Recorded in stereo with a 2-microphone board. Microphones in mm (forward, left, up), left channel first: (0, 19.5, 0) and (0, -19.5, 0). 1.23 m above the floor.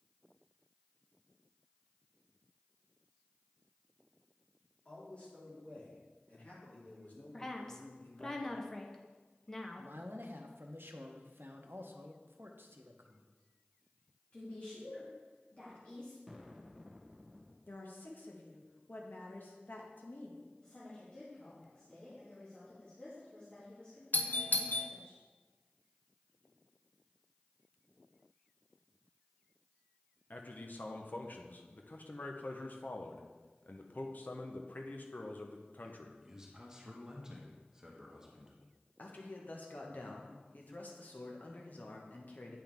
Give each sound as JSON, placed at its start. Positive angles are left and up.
{"t": 4.8, "sound": "a man speaking", "side_deg": 35, "distance_m": 4.0}
{"t": 7.3, "sound": "a woman speaking", "side_deg": 15, "distance_m": 0.9}
{"t": 9.8, "sound": "a man speaking", "side_deg": -70, "distance_m": 0.8}
{"t": 14.3, "sound": "a woman speaking", "side_deg": 35, "distance_m": 2.0}
{"t": 16.3, "sound": "an explosion", "side_deg": 0, "distance_m": 0.9}
{"t": 17.7, "sound": "a woman speaking", "side_deg": 55, "distance_m": 1.4}
{"t": 20.6, "sound": "a woman speaking", "side_deg": 35, "distance_m": 2.5}
{"t": 24.1, "sound": "a doorbell", "side_deg": 50, "distance_m": 0.6}
{"t": 30.3, "sound": "a man speaking", "side_deg": 50, "distance_m": 0.9}
{"t": 36.2, "sound": "a man speaking", "side_deg": -15, "distance_m": 1.3}
{"t": 39.0, "sound": "a man speaking", "side_deg": 45, "distance_m": 1.2}